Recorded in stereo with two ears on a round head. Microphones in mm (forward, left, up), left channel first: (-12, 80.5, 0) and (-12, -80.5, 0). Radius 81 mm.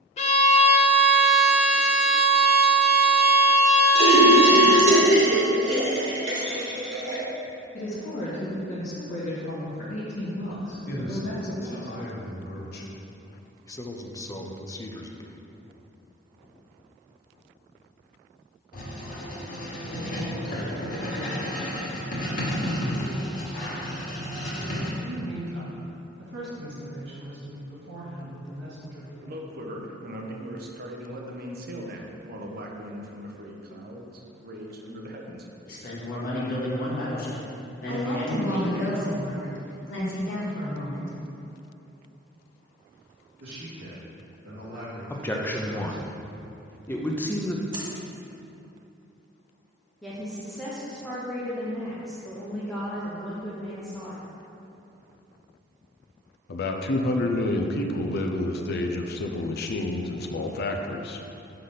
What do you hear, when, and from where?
0.2 s a violin: 35° left (ahead or behind), 0.7 m
4.0 s a splash: 40° right (ahead or behind), 2 m
7.7 s a woman speaking: 45° left (ahead or behind), 1.7 m
10.9 s a man speaking: 55° left (ahead or behind), 1.1 m
13.7 s a man speaking: 20° left (ahead or behind), 0.5 m
18.7 s writing: 45° left (ahead or behind), 1.5 m
25.0 s a woman speaking: 70° right (ahead or behind), 1.6 m
29.2 s a man speaking: 55° right (ahead or behind), 0.8 m
35.6 s a man speaking: 55° left (ahead or behind), 1.7 m
37.9 s a woman speaking: 75° left (ahead or behind), 1.7 m
43.4 s a man speaking: 60° right (ahead or behind), 2.0 m
45.1 s a man speaking: 10° left (ahead or behind), 0.6 m
47.7 s a dropped coin: 25° right (ahead or behind), 1.5 m
50.0 s a woman speaking: 5° left (ahead or behind), 0.9 m
56.5 s a man speaking: 60° left (ahead or behind), 0.5 m